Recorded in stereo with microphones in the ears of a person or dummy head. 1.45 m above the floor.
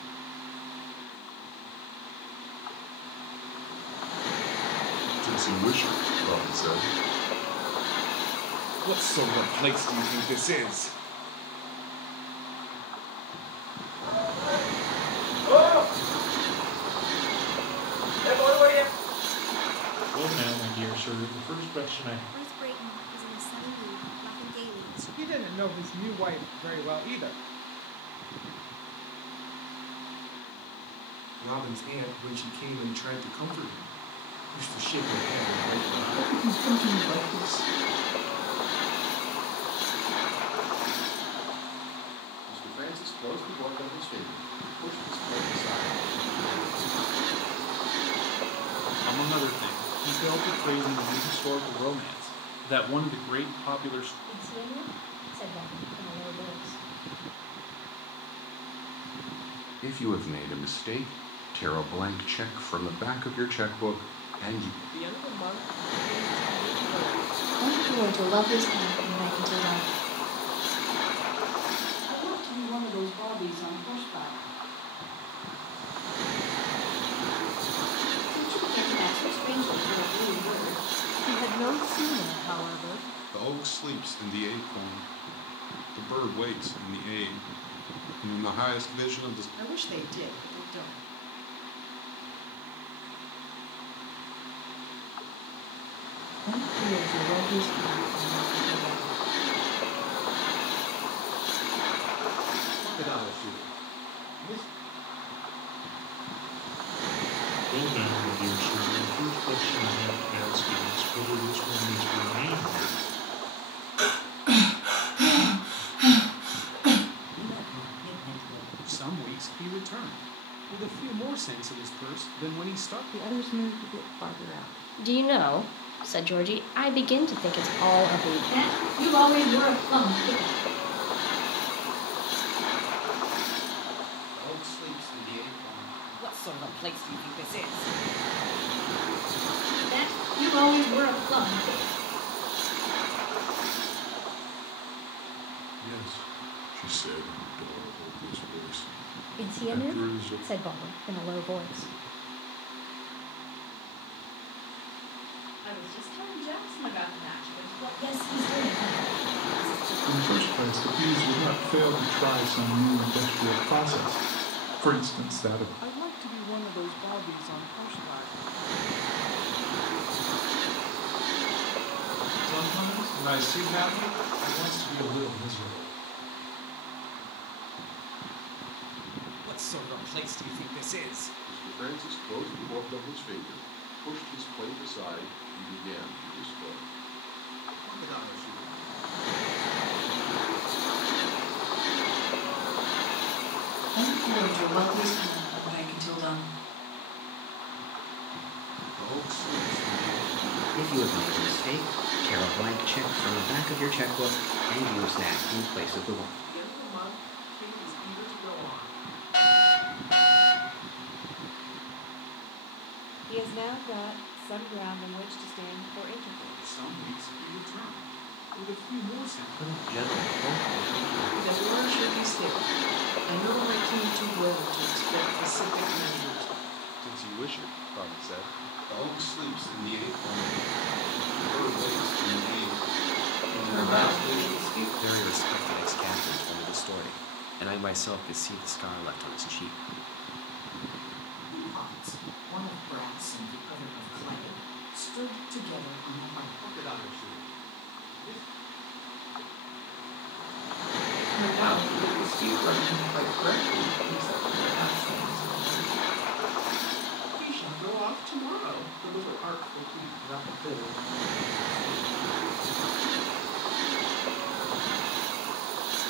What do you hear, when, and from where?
5.2 s a man speaking: 65° left (ahead or behind), 1.1 m
8.8 s a man speaking: 45° right (ahead or behind), 0.6 m
14.0 s a shout: 85° left, 3.5 m
20.1 s a man speaking: 10° right (ahead or behind), 1.7 m
22.3 s a woman speaking: 75° right (ahead or behind), 0.6 m
25.2 s a woman speaking: 45° right (ahead or behind), 0.7 m
31.4 s a man speaking: 80° right, 1.5 m
36.1 s a man speaking: 75° left (ahead or behind), 3.5 m
42.5 s a man speaking: 30° left (ahead or behind), 2 m
49.1 s a man speaking: 35° left (ahead or behind), 0.7 m
54.3 s a woman speaking: 10° left (ahead or behind), 2.5 m
59.8 s a man speaking: 15° left (ahead or behind), 0.8 m
64.8 s a woman speaking: 40° left (ahead or behind), 0.7 m
67.6 s a woman speaking: 20° right (ahead or behind), 1.3 m
72.1 s a woman speaking: 30° left (ahead or behind), 3.5 m
78.3 s a woman speaking: 85° left, 4 m
81.2 s a woman speaking: 15° left (ahead or behind), 0.5 m
83.3 s a man speaking: 70° left (ahead or behind), 1.3 m
89.6 s a woman speaking: 75° right (ahead or behind), 1.2 m
96.5 s a woman speaking: 80° left, 2.5 m
102.8 s a man speaking: 15° left (ahead or behind), 1.1 m
107.7 s a man speaking: 30° right (ahead or behind), 1.6 m
114.0 s breathing: 60° right (ahead or behind), 2 m
117.3 s a man speaking: 75° left (ahead or behind), 2.5 m
118.8 s a man speaking: 15° right (ahead or behind), 1.0 m
123.1 s a woman speaking: 5° left (ahead or behind), 0.6 m
125.0 s a woman speaking: 50° left (ahead or behind), 0.7 m
128.5 s a woman speaking: 50° left (ahead or behind), 3 m
134.3 s a man speaking: 85° left, 3 m
136.2 s a man speaking: 10° left (ahead or behind), 0.8 m
139.9 s a woman speaking: 60° right (ahead or behind), 1.9 m
145.8 s a man speaking: 60° right (ahead or behind), 1.0 m
149.4 s a woman speaking: 10° right (ahead or behind), 0.8 m
155.6 s a woman speaking: 55° left (ahead or behind), 2.5 m
158.0 s a woman speaking: 35° left (ahead or behind), 4 m
160.1 s a man speaking: 60° right (ahead or behind), 0.9 m
165.8 s a woman speaking: 60° left (ahead or behind), 0.7 m
172.5 s a man speaking: 25° left (ahead or behind), 3.5 m
179.4 s a man speaking: 55° right (ahead or behind), 1.0 m
181.5 s a man speaking: 5° left (ahead or behind), 1.6 m
187.9 s a man speaking: 80° right, 1.2 m
193.9 s a woman speaking: 80° left, 4 m
199.0 s a man speaking: 75° right (ahead or behind), 1.5 m
200.8 s a man speaking: 10° right (ahead or behind), 1.1 m
206.3 s a woman speaking: 80° left, 2 m
209.3 s a fire alarm: 75° left (ahead or behind), 3.5 m
213.3 s a woman speaking: 25° left (ahead or behind), 0.9 m
216.6 s a man speaking: 80° left, 3 m
219.6 s a man speaking: 10° left (ahead or behind), 1.0 m
221.4 s a woman speaking: 55° right (ahead or behind), 1.7 m
227.0 s a man speaking: 5° left (ahead or behind), 0.7 m
228.9 s a man speaking: 30° left (ahead or behind), 3.5 m
233.5 s a woman speaking: 65° left (ahead or behind), 3 m
235.0 s a man speaking: 65° left (ahead or behind), 0.7 m
241.5 s a woman speaking: 70° left (ahead or behind), 3 m
246.6 s a man speaking: 10° left (ahead or behind), 2.0 m
251.2 s a woman speaking: 75° left (ahead or behind), 3 m
257.4 s a woman speaking: 70° right (ahead or behind), 1.7 m
260.2 s a man speaking: centre (ahead or behind), 2.5 m